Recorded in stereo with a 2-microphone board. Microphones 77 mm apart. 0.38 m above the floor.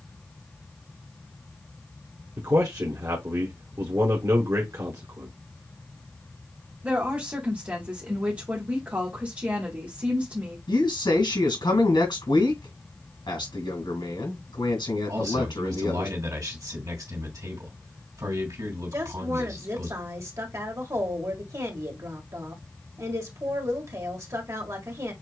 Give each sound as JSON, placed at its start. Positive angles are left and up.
{"t": 2.4, "sound": "a man speaking", "side_deg": -35, "distance_m": 1.4}
{"t": 6.8, "sound": "a woman speaking", "side_deg": -20, "distance_m": 1.6}
{"t": 10.7, "sound": "a man speaking", "side_deg": 75, "distance_m": 3.0}
{"t": 15.1, "sound": "a man speaking", "side_deg": -50, "distance_m": 2.5}
{"t": 18.9, "sound": "a woman speaking", "side_deg": -40, "distance_m": 1.6}